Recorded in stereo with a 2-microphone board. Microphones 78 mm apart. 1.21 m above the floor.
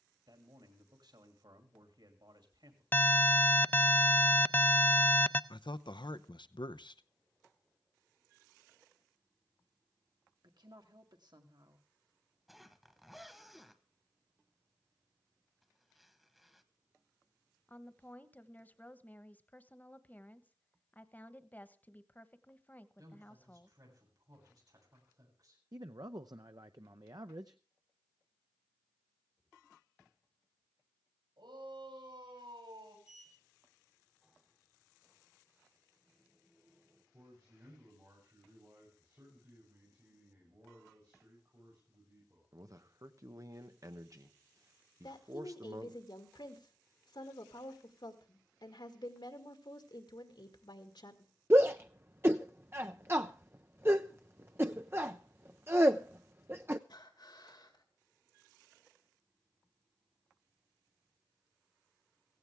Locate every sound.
0.3 s a man speaking: 65° right (ahead or behind), 2.5 m
2.9 s an alarm: 25° left (ahead or behind), 0.5 m
5.5 s a man speaking: 80° left, 0.7 m
10.4 s a woman speaking: 65° right (ahead or behind), 2 m
12.5 s a zipper: centre (ahead or behind), 1.2 m
17.7 s a woman speaking: 25° left (ahead or behind), 1.2 m
23.0 s a woman speaking: 50° right (ahead or behind), 8 m
25.7 s a man speaking: 55° right (ahead or behind), 0.6 m
31.4 s a shout: 80° right, 6.5 m
33.1 s a sliding door: 10° right (ahead or behind), 4 m
37.1 s a man speaking: 35° right (ahead or behind), 8.5 m
42.5 s a man speaking: 45° right (ahead or behind), 1.4 m
45.0 s a woman speaking: 75° left (ahead or behind), 2 m
51.5 s a shout: 30° right (ahead or behind), 0.5 m
56.9 s breathing: 65° left (ahead or behind), 3 m